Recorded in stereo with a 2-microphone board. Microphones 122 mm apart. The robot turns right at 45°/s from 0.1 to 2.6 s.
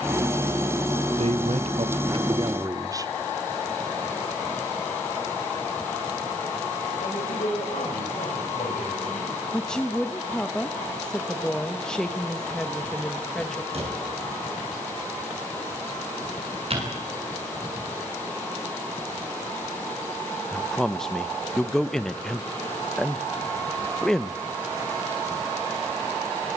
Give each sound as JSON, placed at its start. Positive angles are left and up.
{"t": 1.2, "sound": "a man speaking", "azimuth_deg": -95, "distance_m": 0.9}
{"t": 7.0, "sound": "a man speaking", "side_deg": 80, "distance_m": 6.0}
{"t": 9.5, "sound": "a woman speaking", "side_deg": 5, "distance_m": 1.3}
{"t": 13.7, "sound": "a drawer", "side_deg": -55, "distance_m": 7.0}
{"t": 20.5, "sound": "a man speaking", "side_deg": 5, "distance_m": 0.8}